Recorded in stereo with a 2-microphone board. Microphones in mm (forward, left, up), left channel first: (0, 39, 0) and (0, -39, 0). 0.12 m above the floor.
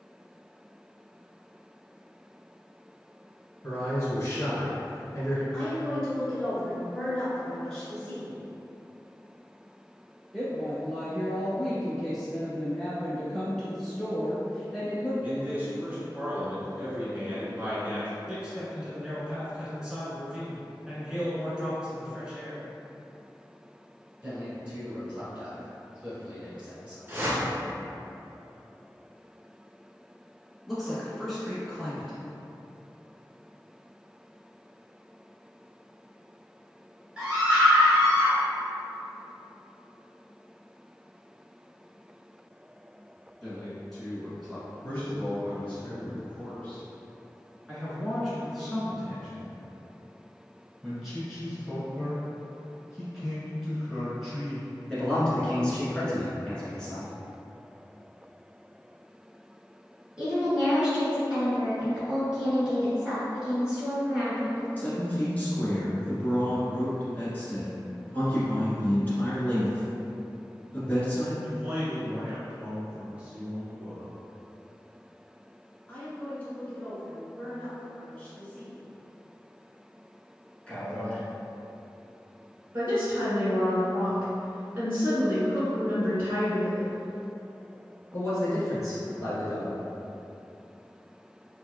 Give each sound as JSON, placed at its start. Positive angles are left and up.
{"t": 3.6, "sound": "a man speaking", "side_deg": 35, "distance_m": 1.8}
{"t": 5.5, "sound": "a woman speaking", "side_deg": 10, "distance_m": 1.8}
{"t": 10.3, "sound": "a woman speaking", "side_deg": 5, "distance_m": 1.6}
{"t": 15.2, "sound": "a man speaking", "side_deg": -20, "distance_m": 1.3}
{"t": 18.3, "sound": "a man speaking", "side_deg": -10, "distance_m": 1.1}
{"t": 24.2, "sound": "a man speaking", "side_deg": -20, "distance_m": 1.7}
{"t": 27.1, "sound": "a whoosh", "side_deg": -25, "distance_m": 1.1}
{"t": 30.7, "sound": "a woman speaking", "side_deg": 0, "distance_m": 1.1}
{"t": 37.2, "sound": "a scream", "side_deg": -10, "distance_m": 1.9}
{"t": 43.4, "sound": "a man speaking", "side_deg": 5, "distance_m": 1.0}
{"t": 44.8, "sound": "a man speaking", "side_deg": 20, "distance_m": 1.9}
{"t": 47.7, "sound": "a man speaking", "side_deg": 0, "distance_m": 1.4}
{"t": 50.8, "sound": "a man speaking", "side_deg": -5, "distance_m": 1.9}
{"t": 54.9, "sound": "a man speaking", "side_deg": 10, "distance_m": 1.2}
{"t": 60.2, "sound": "a woman speaking", "side_deg": -10, "distance_m": 1.8}
{"t": 64.8, "sound": "a man speaking", "side_deg": 20, "distance_m": 1.2}
{"t": 71.4, "sound": "a man speaking", "side_deg": -15, "distance_m": 1.1}
{"t": 75.9, "sound": "a woman speaking", "side_deg": 20, "distance_m": 1.1}
{"t": 80.7, "sound": "a man speaking", "side_deg": 15, "distance_m": 1.1}
{"t": 82.7, "sound": "a woman speaking", "side_deg": -30, "distance_m": 1.1}
{"t": 88.1, "sound": "a man speaking", "side_deg": 40, "distance_m": 1.8}